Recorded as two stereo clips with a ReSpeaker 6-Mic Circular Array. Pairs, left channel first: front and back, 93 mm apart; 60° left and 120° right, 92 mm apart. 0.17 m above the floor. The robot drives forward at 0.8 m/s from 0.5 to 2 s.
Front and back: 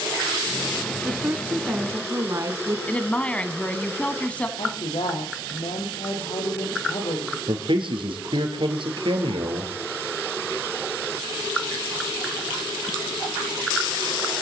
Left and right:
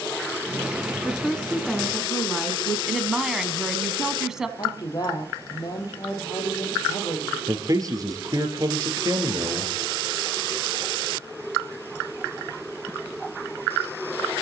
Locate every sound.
1.0 s a woman speaking: 120° left, 1.7 m; by 2.8 s 150° left, 2 m
2.9 s a woman speaking: 45° right, 1.1 m
4.6 s a woman speaking: 15° left, 4 m
7.5 s a man speaking: 165° right, 3 m